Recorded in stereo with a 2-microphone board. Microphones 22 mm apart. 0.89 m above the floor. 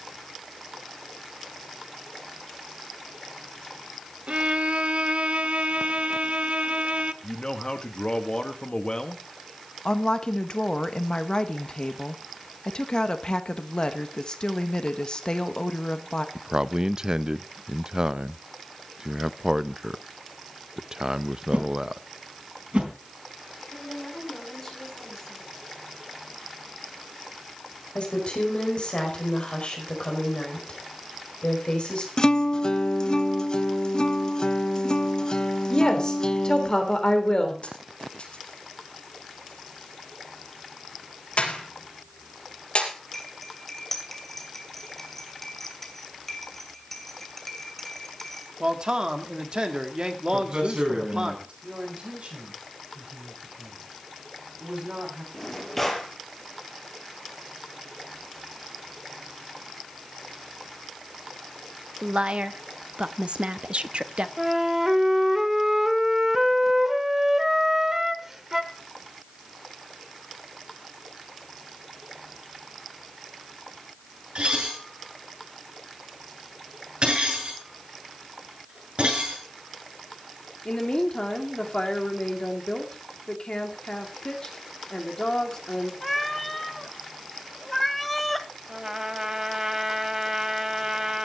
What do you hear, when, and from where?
4.3 s a violin: 65° right (ahead or behind), 0.6 m
7.2 s a man speaking: 45° left (ahead or behind), 1.6 m
9.8 s a woman speaking: 40° left (ahead or behind), 1.2 m
16.4 s a man speaking: 35° right (ahead or behind), 0.5 m
21.5 s a whoosh: 70° right (ahead or behind), 3.5 m
23.7 s a woman speaking: 20° left (ahead or behind), 8 m
27.9 s a woman speaking: 55° left (ahead or behind), 5 m
32.2 s a guitar: 35° left (ahead or behind), 0.5 m
35.7 s a woman speaking: 40° left (ahead or behind), 3.5 m
37.6 s a dropped coin: 70° left (ahead or behind), 4 m
43.1 s cutlery clinking: 15° left (ahead or behind), 2.5 m
48.6 s a man speaking: 45° right (ahead or behind), 1.9 m
50.3 s a man speaking: 60° right (ahead or behind), 9 m
51.6 s a woman speaking: 70° right (ahead or behind), 6.5 m
55.3 s a drawer: 15° left (ahead or behind), 5 m
62.0 s a woman speaking: 70° right (ahead or behind), 0.8 m
64.4 s a flute: 15° right (ahead or behind), 1.2 m
74.3 s dishes clattering: 55° right (ahead or behind), 8.5 m
80.7 s a woman speaking: 40° left (ahead or behind), 2.5 m
86.0 s a cat meowing: 10° left (ahead or behind), 0.8 m
88.7 s a trumpet: 20° right (ahead or behind), 1.3 m